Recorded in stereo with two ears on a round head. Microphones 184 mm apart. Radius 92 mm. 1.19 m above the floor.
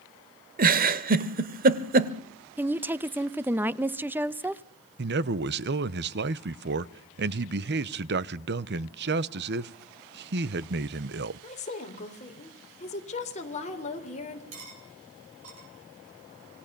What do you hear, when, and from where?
0.6 s a giggle: 45° right (ahead or behind), 1.2 m
2.6 s a woman speaking: 10° right (ahead or behind), 0.9 m
5.0 s a man speaking: 50° right (ahead or behind), 0.9 m
11.4 s a woman speaking: 30° left (ahead or behind), 3.5 m
14.5 s cutlery clinking: 70° right (ahead or behind), 9 m